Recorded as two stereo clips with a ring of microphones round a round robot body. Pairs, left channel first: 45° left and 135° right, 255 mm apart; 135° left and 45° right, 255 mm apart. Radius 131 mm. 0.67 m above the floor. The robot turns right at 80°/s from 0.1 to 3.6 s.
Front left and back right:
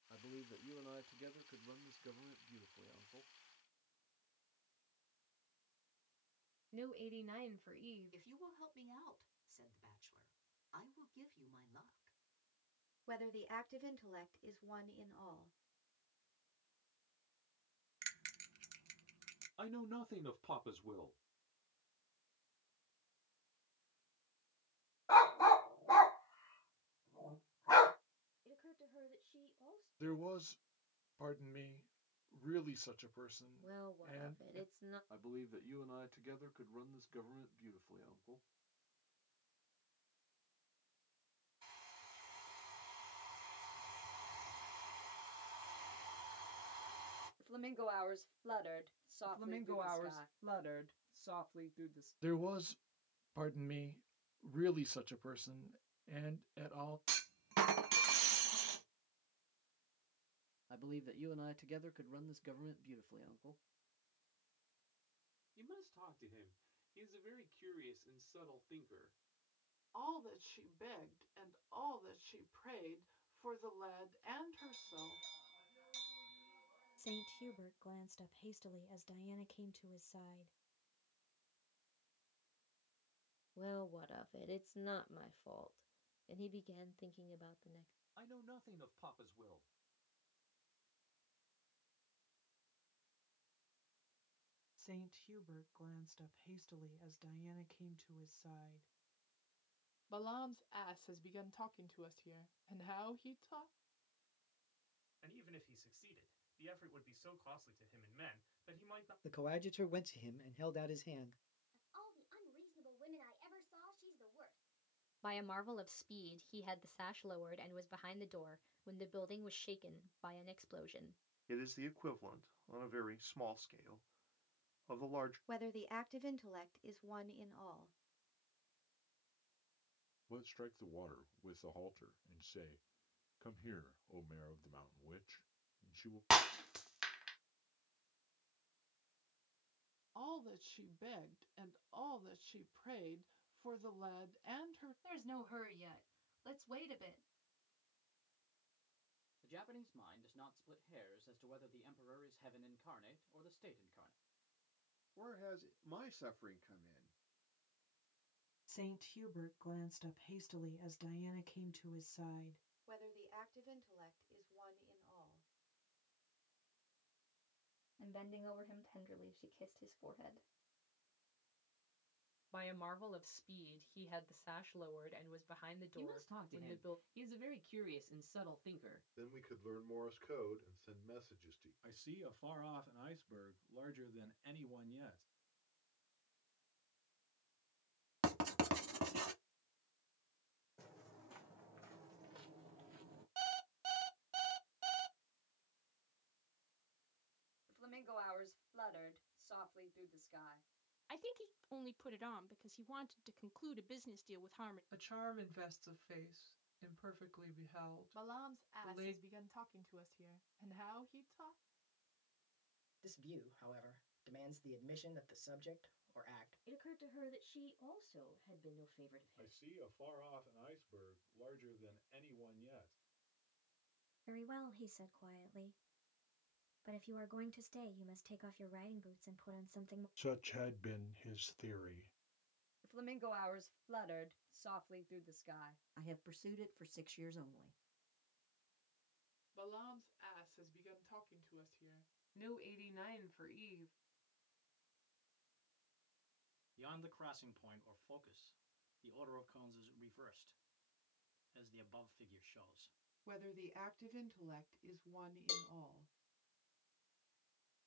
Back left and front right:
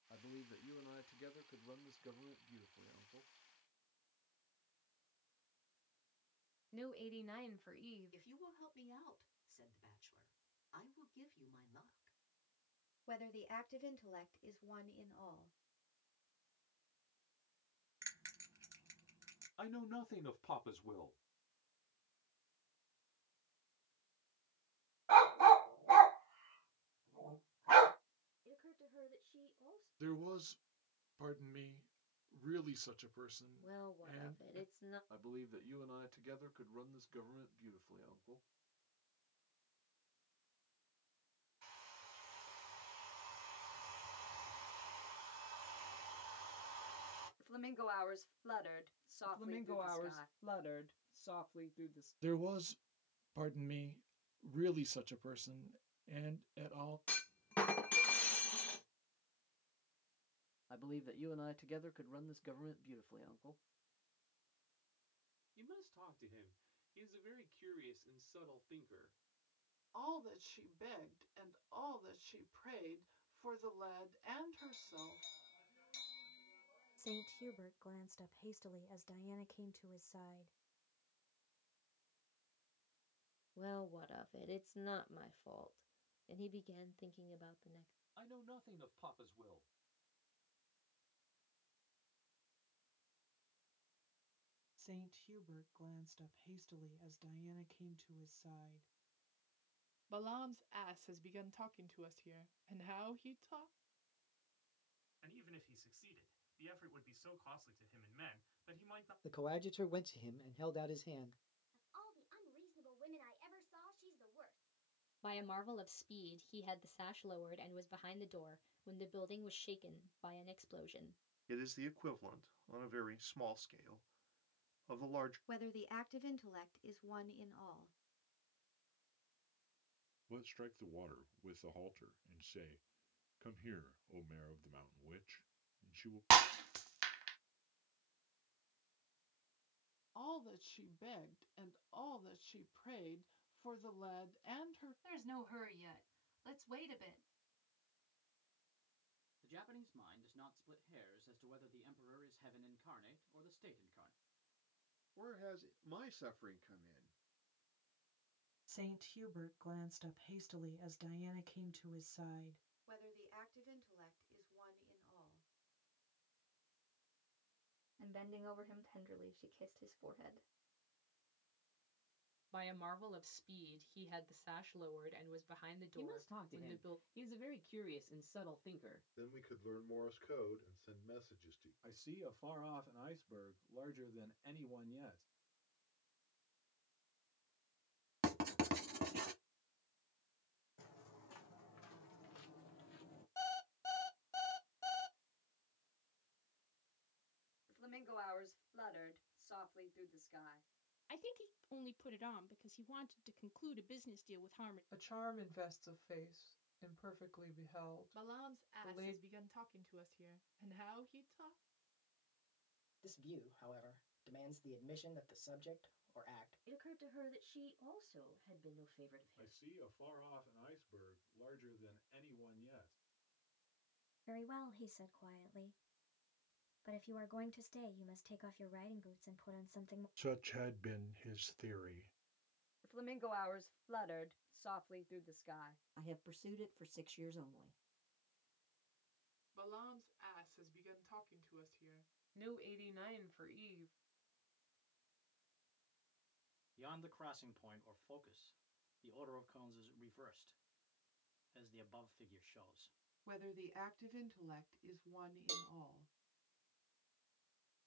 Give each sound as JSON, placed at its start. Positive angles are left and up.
{"t": 0.1, "sound": "a man speaking", "azimuth_deg": 80, "distance_m": 0.8}
{"t": 6.7, "sound": "a woman speaking", "azimuth_deg": -135, "distance_m": 1.2}
{"t": 8.1, "sound": "a woman speaking", "azimuth_deg": 180, "distance_m": 2.5}
{"t": 13.1, "sound": "a woman speaking", "azimuth_deg": -170, "distance_m": 2.0}
{"t": 18.0, "sound": "a bell", "azimuth_deg": -125, "distance_m": 0.7}
{"t": 19.6, "sound": "a man speaking", "azimuth_deg": 160, "distance_m": 1.0}
{"t": 25.1, "sound": "a dog barking", "azimuth_deg": -35, "distance_m": 1.2}
{"t": 28.4, "sound": "a woman speaking", "azimuth_deg": -50, "distance_m": 1.4}
{"t": 30.0, "sound": "a man speaking", "azimuth_deg": -35, "distance_m": 1.2}
{"t": 33.6, "sound": "a woman speaking", "azimuth_deg": 180, "distance_m": 1.0}
{"t": 35.1, "sound": "a man speaking", "azimuth_deg": -55, "distance_m": 1.4}
{"t": 41.6, "sound": "a hair dryer", "azimuth_deg": -65, "distance_m": 2.5}
{"t": 47.4, "sound": "a woman speaking", "azimuth_deg": 155, "distance_m": 1.0}
{"t": 49.3, "sound": "a woman speaking", "azimuth_deg": -170, "distance_m": 0.8}
{"t": 52.2, "sound": "a man speaking", "azimuth_deg": -60, "distance_m": 0.5}
{"t": 57.1, "sound": "a clunk", "azimuth_deg": -140, "distance_m": 0.8}
{"t": 60.7, "sound": "a man speaking", "azimuth_deg": -145, "distance_m": 0.8}
{"t": 65.6, "sound": "a man speaking", "azimuth_deg": -60, "distance_m": 2.0}
{"t": 69.9, "sound": "a woman speaking", "azimuth_deg": -55, "distance_m": 2.5}
{"t": 74.6, "sound": "a bell", "azimuth_deg": 180, "distance_m": 1.4}
{"t": 77.0, "sound": "a woman speaking", "azimuth_deg": 70, "distance_m": 0.7}
{"t": 83.6, "sound": "a woman speaking", "azimuth_deg": 90, "distance_m": 0.5}
{"t": 88.2, "sound": "a man speaking", "azimuth_deg": -80, "distance_m": 1.2}
{"t": 94.8, "sound": "a woman speaking", "azimuth_deg": -55, "distance_m": 1.0}
{"t": 100.1, "sound": "a woman speaking", "azimuth_deg": -10, "distance_m": 0.6}
{"t": 105.2, "sound": "a man speaking", "azimuth_deg": -65, "distance_m": 2.5}
{"t": 109.2, "sound": "a man speaking", "azimuth_deg": 75, "distance_m": 0.6}
{"t": 111.7, "sound": "a woman speaking", "azimuth_deg": -60, "distance_m": 2.5}
{"t": 115.2, "sound": "a woman speaking", "azimuth_deg": 125, "distance_m": 0.8}
{"t": 121.5, "sound": "a man speaking", "azimuth_deg": -55, "distance_m": 0.9}
{"t": 125.5, "sound": "a woman speaking", "azimuth_deg": 135, "distance_m": 0.8}
{"t": 130.3, "sound": "a man speaking", "azimuth_deg": -20, "distance_m": 0.6}
{"t": 136.3, "sound": "breaking glass", "azimuth_deg": -50, "distance_m": 0.6}
{"t": 140.2, "sound": "a woman speaking", "azimuth_deg": 180, "distance_m": 0.9}
{"t": 145.0, "sound": "a woman speaking", "azimuth_deg": -65, "distance_m": 2.5}
{"t": 149.4, "sound": "a man speaking", "azimuth_deg": -40, "distance_m": 1.1}
{"t": 155.2, "sound": "a man speaking", "azimuth_deg": -60, "distance_m": 0.9}
{"t": 158.7, "sound": "a woman speaking", "azimuth_deg": -15, "distance_m": 1.4}
{"t": 162.9, "sound": "a woman speaking", "azimuth_deg": -60, "distance_m": 2.5}
{"t": 168.0, "sound": "a woman speaking", "azimuth_deg": -20, "distance_m": 1.2}
{"t": 172.5, "sound": "a woman speaking", "azimuth_deg": -35, "distance_m": 1.3}
{"t": 176.0, "sound": "a man speaking", "azimuth_deg": -145, "distance_m": 0.9}
{"t": 179.2, "sound": "a man speaking", "azimuth_deg": 175, "distance_m": 2.0}
{"t": 181.8, "sound": "a man speaking", "azimuth_deg": -120, "distance_m": 1.1}
{"t": 188.2, "sound": "writing", "azimuth_deg": -100, "distance_m": 1.1}
{"t": 190.8, "sound": "footsteps", "azimuth_deg": 135, "distance_m": 1.9}
{"t": 193.4, "sound": "an alarm clock", "azimuth_deg": -145, "distance_m": 0.6}
{"t": 197.7, "sound": "a woman speaking", "azimuth_deg": 180, "distance_m": 2.0}
{"t": 201.1, "sound": "a woman speaking", "azimuth_deg": 135, "distance_m": 0.5}
{"t": 204.9, "sound": "a woman speaking", "azimuth_deg": -150, "distance_m": 1.7}
{"t": 208.1, "sound": "a woman speaking", "azimuth_deg": -65, "distance_m": 1.2}
{"t": 213.0, "sound": "a man speaking", "azimuth_deg": -160, "distance_m": 1.8}
{"t": 216.7, "sound": "a woman speaking", "azimuth_deg": -20, "distance_m": 1.7}
{"t": 219.4, "sound": "a man speaking", "azimuth_deg": 175, "distance_m": 2.0}
{"t": 224.3, "sound": "a woman speaking", "azimuth_deg": 175, "distance_m": 1.5}
{"t": 230.2, "sound": "a man speaking", "azimuth_deg": -5, "distance_m": 0.8}
{"t": 232.8, "sound": "a woman speaking", "azimuth_deg": -145, "distance_m": 0.9}
{"t": 236.0, "sound": "a woman speaking", "azimuth_deg": -100, "distance_m": 0.7}
{"t": 239.6, "sound": "a woman speaking", "azimuth_deg": -20, "distance_m": 2.0}
{"t": 242.3, "sound": "a woman speaking", "azimuth_deg": -5, "distance_m": 1.2}
{"t": 246.8, "sound": "a man speaking", "azimuth_deg": -130, "distance_m": 1.3}
{"t": 253.3, "sound": "a woman speaking", "azimuth_deg": -75, "distance_m": 2.0}
{"t": 255.5, "sound": "a cowbell", "azimuth_deg": 15, "distance_m": 0.9}